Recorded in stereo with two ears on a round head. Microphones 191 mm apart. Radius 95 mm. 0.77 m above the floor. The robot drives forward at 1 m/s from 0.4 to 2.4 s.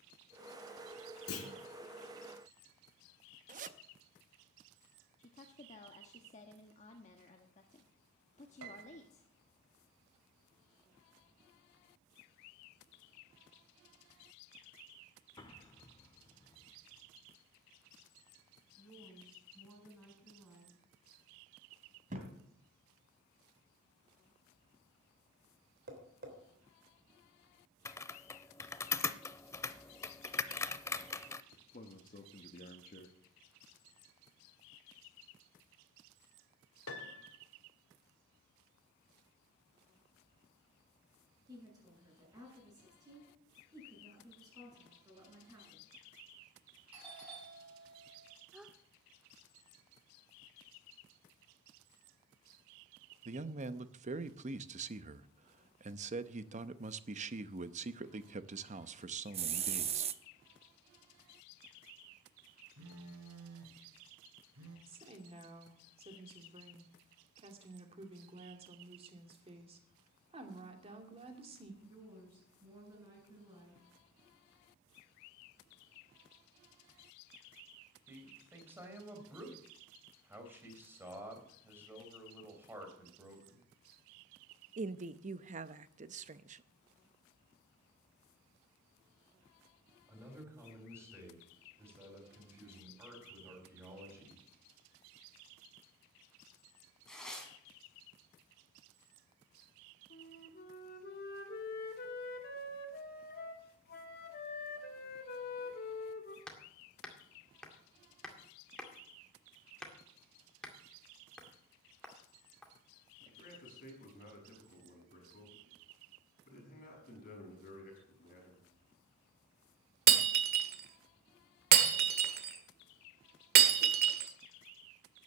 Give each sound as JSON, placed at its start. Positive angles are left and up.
{"t": 1.3, "sound": "a clunk", "side_deg": 85, "distance_m": 3.0}
{"t": 3.5, "sound": "a zipper", "side_deg": -40, "distance_m": 0.7}
{"t": 5.2, "sound": "a woman speaking", "side_deg": 35, "distance_m": 1.1}
{"t": 8.6, "sound": "a piano", "side_deg": -80, "distance_m": 1.7}
{"t": 15.4, "sound": "an explosion", "side_deg": 20, "distance_m": 1.4}
{"t": 18.8, "sound": "a woman speaking", "side_deg": -5, "distance_m": 7.5}
{"t": 22.1, "sound": "a thud", "side_deg": -40, "distance_m": 2.5}
{"t": 25.9, "sound": "tapping", "side_deg": -50, "distance_m": 3.0}
{"t": 27.9, "sound": "typing on a keyboard", "side_deg": 15, "distance_m": 0.5}
{"t": 31.5, "sound": "a man speaking", "side_deg": 40, "distance_m": 1.2}
{"t": 36.9, "sound": "a piano", "side_deg": 75, "distance_m": 1.6}
{"t": 41.5, "sound": "a woman speaking", "side_deg": -20, "distance_m": 8.5}
{"t": 46.9, "sound": "a doorbell", "side_deg": -10, "distance_m": 7.0}
{"t": 48.5, "sound": "a gasp", "side_deg": -5, "distance_m": 1.4}
{"t": 53.2, "sound": "a man speaking", "side_deg": -35, "distance_m": 0.7}
{"t": 59.3, "sound": "a hiss", "side_deg": -30, "distance_m": 0.6}
{"t": 62.8, "sound": "a phone buzzing", "side_deg": -85, "distance_m": 4.0}
{"t": 64.9, "sound": "a woman speaking", "side_deg": -30, "distance_m": 2.5}
{"t": 71.8, "sound": "a woman speaking", "side_deg": -25, "distance_m": 8.5}
{"t": 78.1, "sound": "a man speaking", "side_deg": -10, "distance_m": 3.5}
{"t": 84.8, "sound": "a woman speaking", "side_deg": -35, "distance_m": 0.7}
{"t": 90.1, "sound": "a man speaking", "side_deg": -10, "distance_m": 5.5}
{"t": 97.1, "sound": "tearing paper", "side_deg": 5, "distance_m": 3.0}
{"t": 100.1, "sound": "a flute", "side_deg": 50, "distance_m": 2.0}
{"t": 106.5, "sound": "hammering", "side_deg": 5, "distance_m": 2.0}
{"t": 113.2, "sound": "a man speaking", "side_deg": 40, "distance_m": 5.5}
{"t": 120.1, "sound": "breaking glass", "side_deg": -50, "distance_m": 1.5}